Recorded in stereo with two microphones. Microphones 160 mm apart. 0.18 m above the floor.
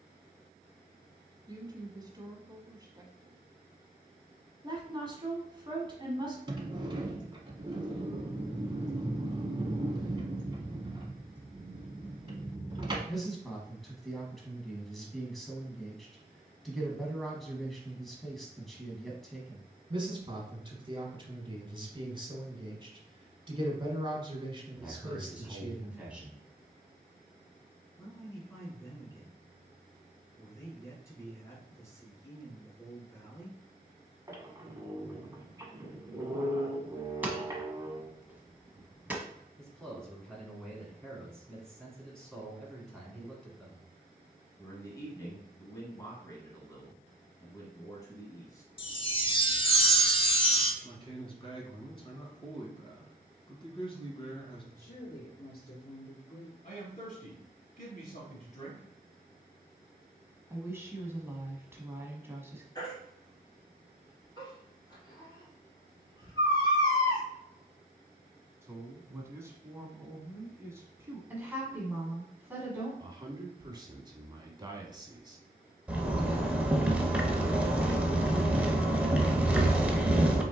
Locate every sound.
1.5 s a woman speaking: 25° right (ahead or behind), 1.0 m
4.6 s a woman speaking: 30° right (ahead or behind), 1.3 m
6.5 s a sliding door: 30° right (ahead or behind), 0.8 m
13.1 s a man speaking: centre (ahead or behind), 1.1 m
19.9 s a man speaking: 30° right (ahead or behind), 1.3 m
24.8 s a man speaking: 5° right (ahead or behind), 1.6 m
28.0 s a man speaking: 20° left (ahead or behind), 2.5 m
34.3 s a squeak: 20° right (ahead or behind), 1.1 m
37.2 s hammering: 10° right (ahead or behind), 1.0 m
39.6 s a man speaking: 5° left (ahead or behind), 2 m
44.6 s a man speaking: 20° left (ahead or behind), 1.4 m
48.8 s a chime: 35° left (ahead or behind), 0.7 m
50.8 s a man speaking: 30° left (ahead or behind), 1.8 m
54.8 s a woman speaking: 60° left (ahead or behind), 2.5 m
56.6 s a man speaking: 50° left (ahead or behind), 2.5 m
60.5 s a woman speaking: 15° right (ahead or behind), 1.0 m
62.8 s a baby crying: 25° left (ahead or behind), 2.5 m
68.6 s a man speaking: 15° right (ahead or behind), 1.4 m
71.3 s a woman speaking: 10° right (ahead or behind), 1.6 m
73.0 s a man speaking: 25° right (ahead or behind), 1.1 m
75.9 s a zipper: 5° right (ahead or behind), 0.9 m